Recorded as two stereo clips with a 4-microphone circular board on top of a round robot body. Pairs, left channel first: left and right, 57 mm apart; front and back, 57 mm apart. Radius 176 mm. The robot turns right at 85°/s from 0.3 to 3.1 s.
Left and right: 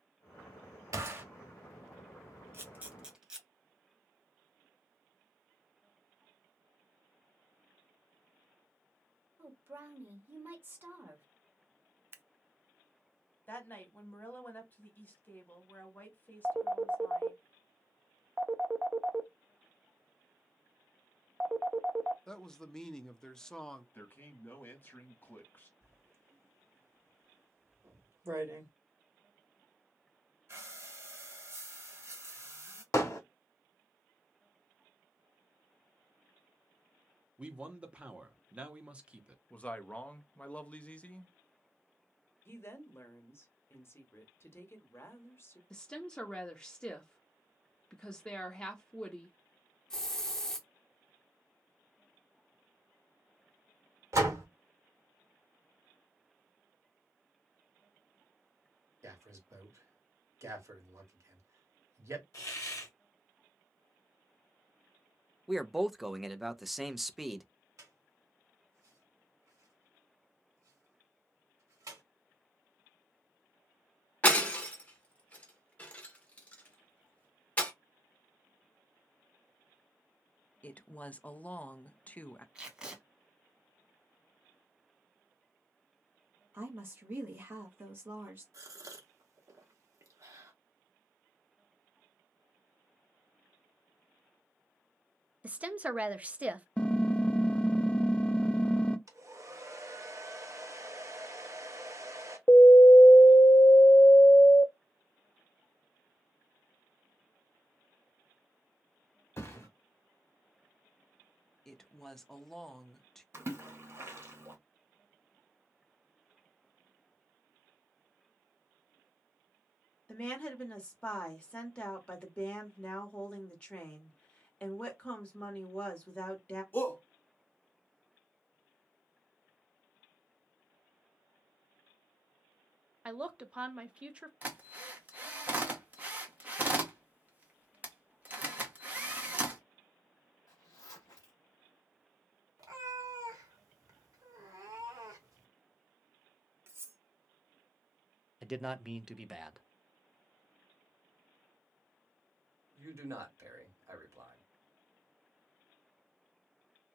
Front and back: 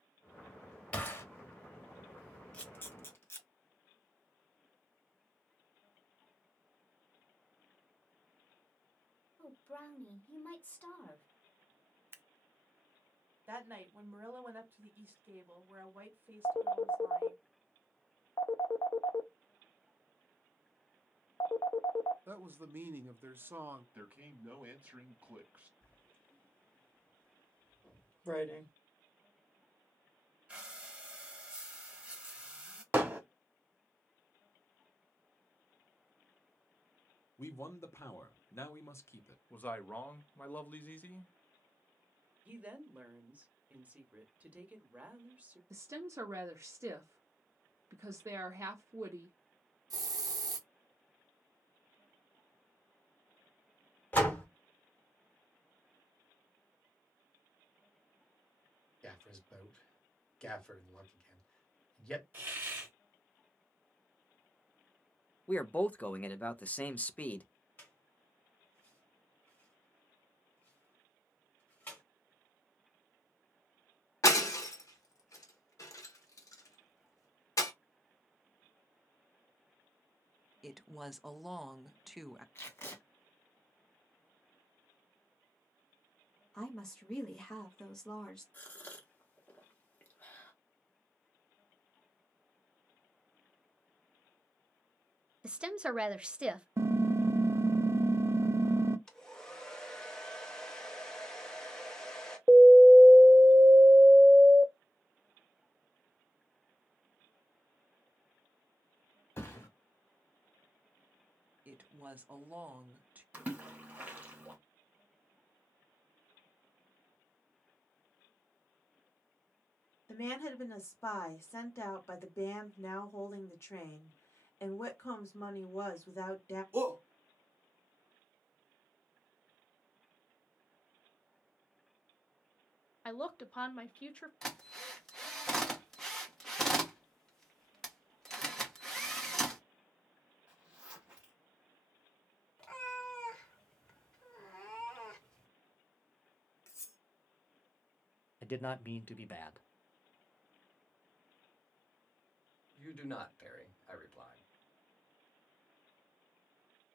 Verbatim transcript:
Oh, Brownie, you might starve. That night, when Marilla went up to the east gable, where a white-faced girl was lying... That was the meaning of their song. There came no answering clicks. Writing. We won the power. Now we must keep it. Was I wrong, my lovely Zizi? He then learns, in secret, to take it rather seriously. The stems are rather stiff, because they are half woody. Gaffer's boat. Gaffer in luck again. Yep. We are both going at about the same speed. It was a long two hours. I must really have those Lars. The stems are rather stiff. It was a long two. The man had been a spy sent out by the band now holding the train, and Whitcomb's money was, without doubt... Oh! I looked upon my future... I did not mean to be bad. You do not, Perry, I replied.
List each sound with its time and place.
0.9 s a gunshot: 65° right, 1.1 m; by 1.2 s 40° right, 1.1 m
2.5 s a camera shutter: 65° right, 1.5 m; by 3.5 s 20° right, 1.5 m
9.4 s a woman speaking: 55° right, 1.5 m
12.1 s scissors: 135° right, 0.6 m
13.5 s a woman speaking: 135° left, 1.5 m
16.4 s a phone ringing: 15° right, 0.5 m
22.3 s a man speaking: 165° left, 0.8 m
23.9 s a man speaking: 130° left, 1.7 m
25.8 s writing: 65° right, 1.7 m
30.5 s breathing: 110° right, 1.7 m
32.9 s hammering: 120° left, 1.1 m
37.4 s a man speaking: 25° right, 0.9 m
39.5 s a man speaking: 40° left, 0.8 m
42.5 s a woman speaking: 120° left, 1.2 m
45.7 s a woman speaking: 160° left, 0.8 m
49.9 s a hiss: 170° left, 0.6 m
54.1 s a door slam: 60° right, 1.4 m
59.0 s a man speaking: 75° right, 1.6 m
62.3 s a hiss: 120° left, 1.0 m
65.5 s a man speaking: 5° right, 0.6 m
67.8 s a squeak: 65° right, 1.5 m
74.2 s breaking glass: 25° left, 0.9 m
80.6 s a woman speaking: 95° left, 0.6 m
82.5 s tape being pulled: 20° right, 1.6 m
86.5 s a woman speaking: 70° right, 1.2 m
88.5 s a gasp: 60° right, 1.1 m
95.4 s a woman speaking: 125° right, 0.6 m
96.8 s typing on a keyboard: 160° left, 0.5 m
99.1 s a hair dryer: 80° right, 1.1 m
102.5 s an alarm: 125° left, 0.8 m
109.4 s a thud: 50° left, 1.2 m
111.7 s a woman speaking: 165° left, 0.9 m
113.3 s a splash: 120° right, 1.9 m
120.1 s a woman speaking: 25° left, 1.1 m
126.7 s a shout: 140° left, 1.1 m
133.1 s a woman speaking: 45° right, 0.8 m
134.4 s a drill: 75° right, 1.4 m
140.5 s a zipper: 110° left, 0.6 m
142.6 s a cat meowing: 75° right, 1.2 m
146.7 s cutlery clinking: 40° right, 0.6 m
148.4 s a man speaking: 15° right, 0.6 m
152.8 s a man speaking: 70° right, 1.6 m